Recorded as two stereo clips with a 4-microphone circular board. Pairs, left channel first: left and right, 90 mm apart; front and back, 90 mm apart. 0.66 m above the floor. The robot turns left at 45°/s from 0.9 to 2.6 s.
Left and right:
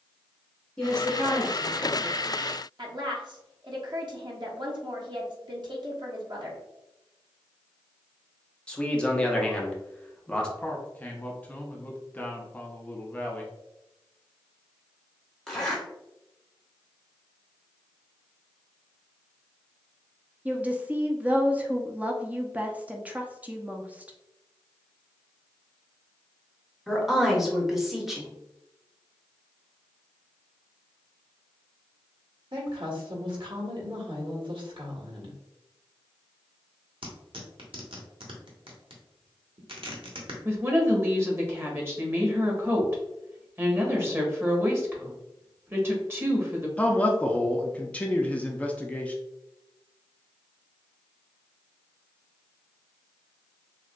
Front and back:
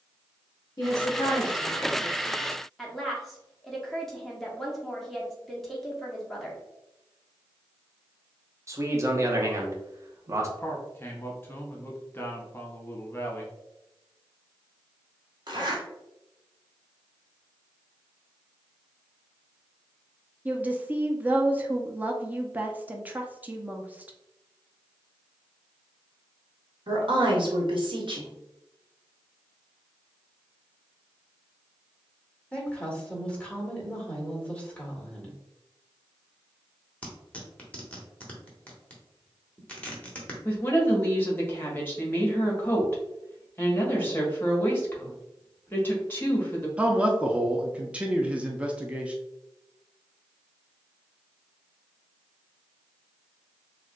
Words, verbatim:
He has the time to think about it. At last, it occurred to him that once more he had been taken for his brother. Swedes, on the other hand, lost. Park came up to him and looked down upon the little valley. You have deceived those who love you best and trust you most. Her eyes were beseeching. That custom was common in the Highlands of Scotland. With one of the leaves of the cabbage they made her a coat, and another served for a waistcoat, but it took two for the... Tom left the hole and continued his investigation.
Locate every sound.
0.8 s a woman speaking: 15° left, 1.1 m; by 2.2 s 45° right, 1.1 m
2.8 s a woman speaking: 90° right, 1.2 m
8.7 s a man speaking: 160° left, 0.8 m
10.6 s a man speaking: 35° left, 0.9 m
15.5 s a zipper: 170° left, 1.2 m
20.4 s a woman speaking: 140° right, 0.6 m
26.9 s a woman speaking: 175° right, 1.3 m
32.5 s a woman speaking: 75° right, 1.5 m
37.0 s tearing paper: 75° right, 1.1 m
40.5 s a woman speaking: 50° right, 1.2 m
46.8 s a man speaking: 135° left, 0.5 m